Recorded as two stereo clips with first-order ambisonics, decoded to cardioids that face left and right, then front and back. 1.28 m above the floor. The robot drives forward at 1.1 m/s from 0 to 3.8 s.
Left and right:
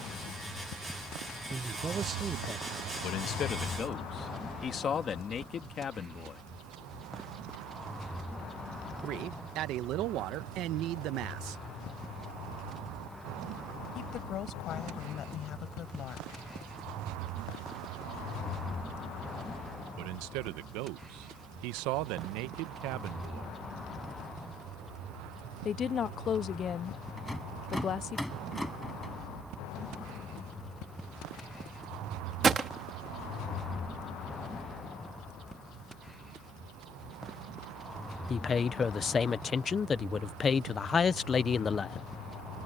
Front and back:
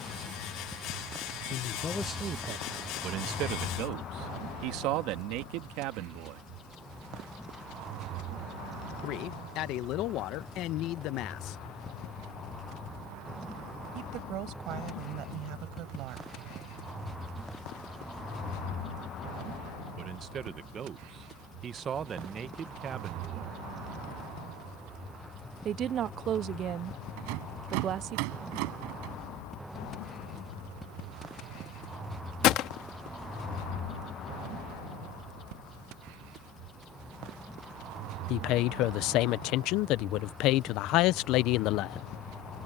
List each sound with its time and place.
1.5 s a man speaking: 15° right; by 2.9 s 170° right
3.0 s a man speaking: 135° left; by 6.4 s 155° left
9.0 s a man speaking: 45° right
13.9 s a woman speaking: 140° left
20.0 s a man speaking: 115° right
25.6 s a woman speaking: 140° left
27.2 s a rattle: 175° left
32.4 s a gunshot: 20° right
38.3 s a man speaking: 25° left